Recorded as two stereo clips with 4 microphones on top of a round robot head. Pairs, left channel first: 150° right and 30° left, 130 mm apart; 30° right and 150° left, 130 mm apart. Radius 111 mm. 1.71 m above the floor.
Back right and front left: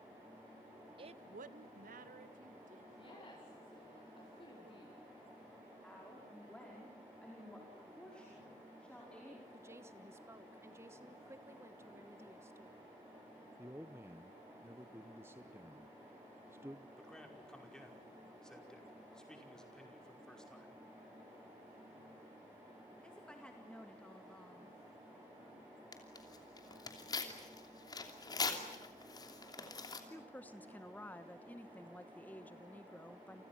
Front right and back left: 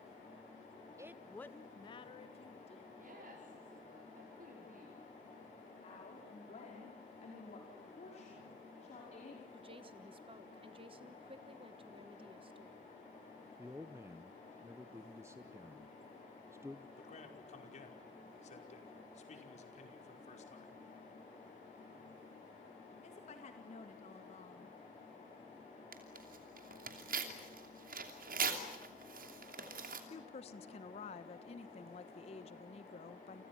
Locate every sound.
1.0 s a woman speaking: 80° left, 1.1 m; by 2.9 s 5° left, 3 m
3.0 s a woman speaking: 160° left, 5.5 m
5.8 s a woman speaking: 65° right, 5.5 m
9.5 s a woman speaking: 100° left, 1.3 m
13.6 s a man speaking: 90° left, 0.6 m
17.0 s a man speaking: 65° right, 5 m
23.0 s a woman speaking: 65° right, 2 m
25.9 s tearing paper: 150° left, 3 m
30.1 s a woman speaking: 70° right, 1.2 m